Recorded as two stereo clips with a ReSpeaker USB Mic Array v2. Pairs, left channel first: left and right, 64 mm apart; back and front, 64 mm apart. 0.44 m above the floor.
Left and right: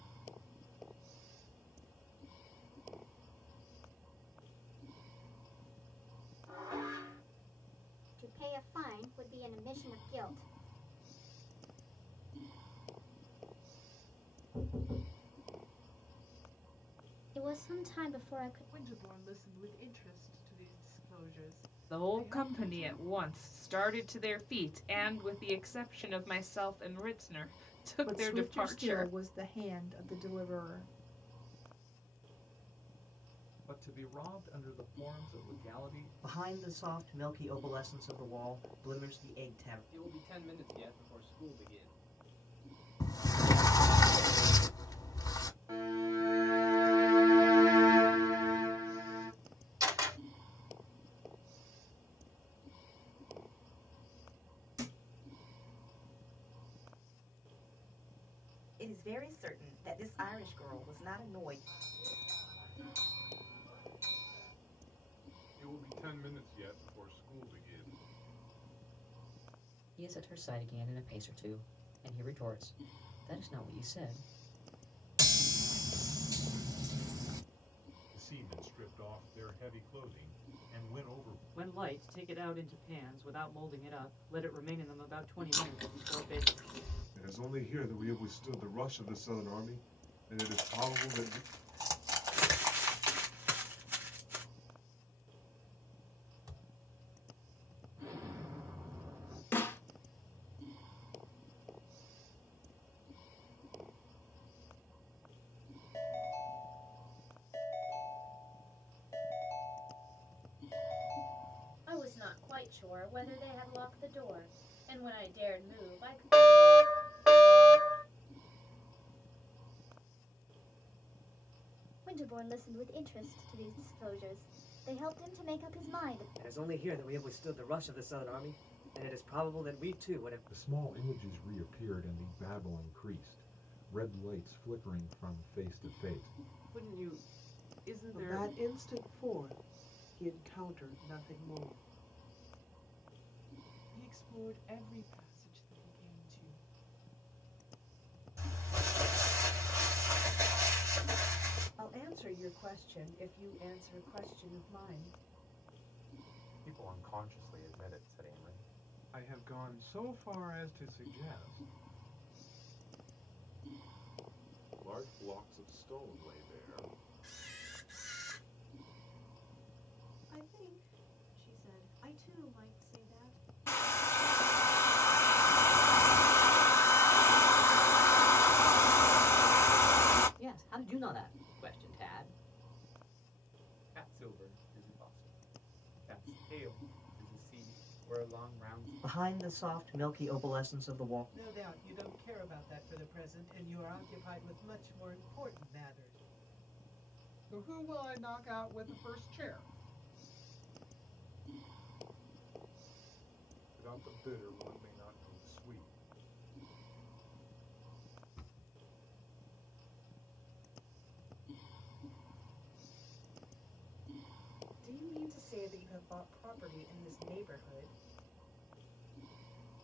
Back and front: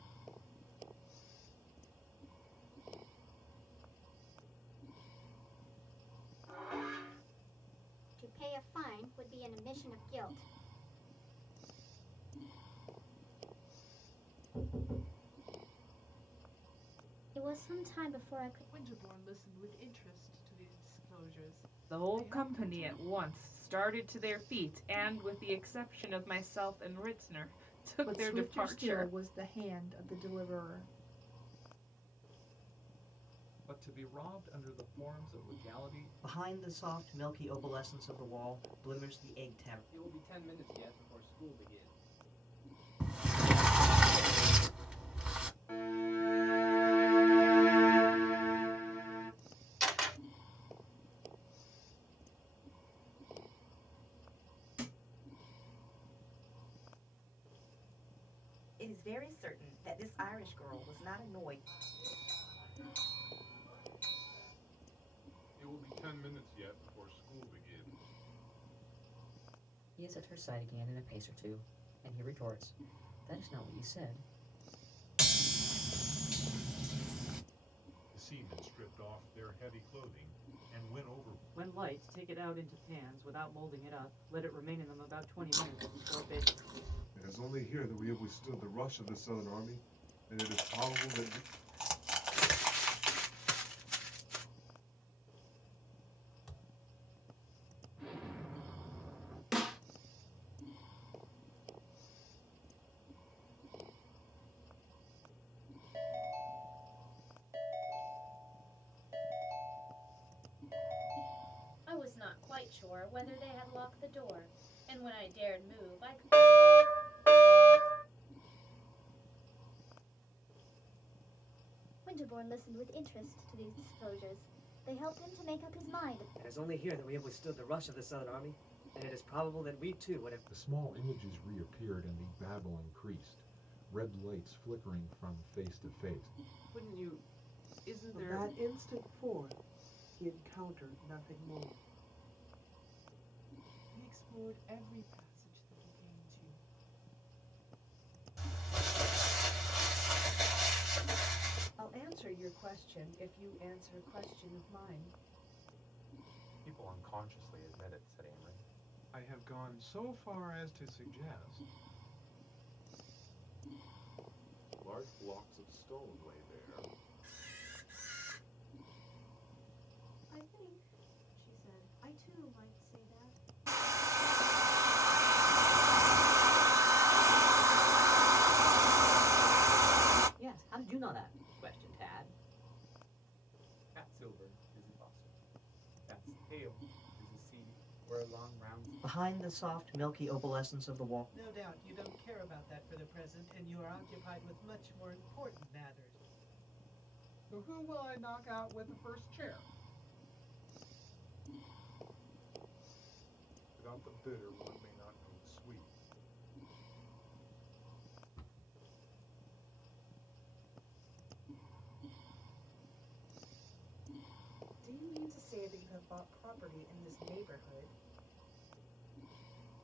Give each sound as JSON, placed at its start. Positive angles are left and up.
{"t": 6.5, "sound": "dishes clattering", "azimuth_deg": -85, "distance_m": 1.4}
{"t": 8.2, "sound": "a woman speaking", "azimuth_deg": -90, "distance_m": 1.7}
{"t": 14.5, "sound": "knocking", "azimuth_deg": -95, "distance_m": 1.5}
{"t": 17.4, "sound": "a woman speaking", "azimuth_deg": -25, "distance_m": 0.8}
{"t": 18.7, "sound": "a woman speaking", "azimuth_deg": -90, "distance_m": 2.0}
{"t": 21.9, "sound": "a woman speaking", "azimuth_deg": -5, "distance_m": 0.8}
{"t": 28.1, "sound": "a woman speaking", "azimuth_deg": -35, "distance_m": 0.8}
{"t": 33.7, "sound": "a man speaking", "azimuth_deg": 85, "distance_m": 1.6}
{"t": 36.2, "sound": "a man speaking", "azimuth_deg": -95, "distance_m": 2.0}
{"t": 39.9, "sound": "a man speaking", "azimuth_deg": -140, "distance_m": 1.5}
{"t": 43.0, "sound": "a sliding door", "azimuth_deg": 75, "distance_m": 0.6}
{"t": 45.7, "sound": "a violin", "azimuth_deg": -115, "distance_m": 0.9}
{"t": 49.8, "sound": "a camera shutter", "azimuth_deg": -95, "distance_m": 1.3}
{"t": 54.8, "sound": "a thud", "azimuth_deg": -70, "distance_m": 0.8}
{"t": 58.8, "sound": "a woman speaking", "azimuth_deg": -125, "distance_m": 1.7}
{"t": 61.7, "sound": "a bell", "azimuth_deg": -120, "distance_m": 1.2}
{"t": 65.6, "sound": "a man speaking", "azimuth_deg": -80, "distance_m": 1.5}
{"t": 70.0, "sound": "a man speaking", "azimuth_deg": -30, "distance_m": 1.5}
{"t": 75.2, "sound": "a chime", "azimuth_deg": -80, "distance_m": 0.7}
{"t": 78.1, "sound": "a man speaking", "azimuth_deg": -95, "distance_m": 1.8}
{"t": 81.5, "sound": "a man speaking", "azimuth_deg": -10, "distance_m": 1.1}
{"t": 85.5, "sound": "chewing", "azimuth_deg": 5, "distance_m": 0.8}
{"t": 87.2, "sound": "a man speaking", "azimuth_deg": 175, "distance_m": 1.1}
{"t": 90.4, "sound": "crushing", "azimuth_deg": -75, "distance_m": 0.9}
{"t": 92.3, "sound": "crumpling", "azimuth_deg": -110, "distance_m": 1.0}
{"t": 96.5, "sound": "a thud", "azimuth_deg": -95, "distance_m": 1.3}
{"t": 98.0, "sound": "an explosion", "azimuth_deg": -85, "distance_m": 0.8}
{"t": 99.5, "sound": "a snare drum", "azimuth_deg": 85, "distance_m": 0.6}
{"t": 105.9, "sound": "a ringtone", "azimuth_deg": 45, "distance_m": 0.8}
{"t": 111.9, "sound": "a woman speaking", "azimuth_deg": -90, "distance_m": 1.8}
{"t": 116.3, "sound": "a fire alarm", "azimuth_deg": -155, "distance_m": 1.8}
{"t": 122.1, "sound": "a woman speaking", "azimuth_deg": -135, "distance_m": 1.3}
{"t": 126.4, "sound": "a man speaking", "azimuth_deg": -110, "distance_m": 1.2}
{"t": 130.5, "sound": "a man speaking", "azimuth_deg": 65, "distance_m": 1.6}
{"t": 136.7, "sound": "a woman speaking", "azimuth_deg": -105, "distance_m": 1.2}
{"t": 138.1, "sound": "a woman speaking", "azimuth_deg": 5, "distance_m": 1.0}
{"t": 143.9, "sound": "a woman speaking", "azimuth_deg": 10, "distance_m": 1.3}
{"t": 148.4, "sound": "crumpling", "azimuth_deg": -85, "distance_m": 1.8}
{"t": 151.8, "sound": "a woman speaking", "azimuth_deg": -60, "distance_m": 1.7}
{"t": 156.7, "sound": "a man speaking", "azimuth_deg": -65, "distance_m": 1.5}
{"t": 159.1, "sound": "a man speaking", "azimuth_deg": -85, "distance_m": 0.9}
{"t": 164.8, "sound": "a man speaking", "azimuth_deg": -145, "distance_m": 1.1}
{"t": 167.2, "sound": "a camera shutter", "azimuth_deg": -5, "distance_m": 0.8}
{"t": 170.3, "sound": "a woman speaking", "azimuth_deg": -165, "distance_m": 1.3}
{"t": 173.7, "sound": "a hair dryer", "azimuth_deg": 40, "distance_m": 0.5}
{"t": 180.4, "sound": "a man speaking", "azimuth_deg": 30, "distance_m": 1.1}
{"t": 183.9, "sound": "a man speaking", "azimuth_deg": -30, "distance_m": 1.4}
{"t": 189.0, "sound": "a man speaking", "azimuth_deg": -70, "distance_m": 1.0}
{"t": 191.3, "sound": "a man speaking", "azimuth_deg": -95, "distance_m": 1.7}
{"t": 197.5, "sound": "a woman speaking", "azimuth_deg": 175, "distance_m": 1.1}
{"t": 203.8, "sound": "a man speaking", "azimuth_deg": -95, "distance_m": 1.5}
{"t": 208.4, "sound": "a cupboard door", "azimuth_deg": -175, "distance_m": 1.0}
{"t": 214.8, "sound": "a woman speaking", "azimuth_deg": -15, "distance_m": 1.4}